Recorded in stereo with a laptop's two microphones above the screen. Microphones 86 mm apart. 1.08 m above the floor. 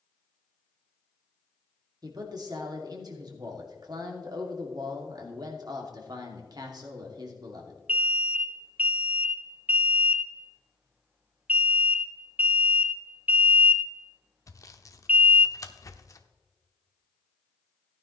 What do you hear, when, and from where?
2.0 s a man speaking: 50° right (ahead or behind), 2.5 m
7.9 s an alarm: 15° right (ahead or behind), 0.7 m
14.5 s sawing: 40° left (ahead or behind), 0.9 m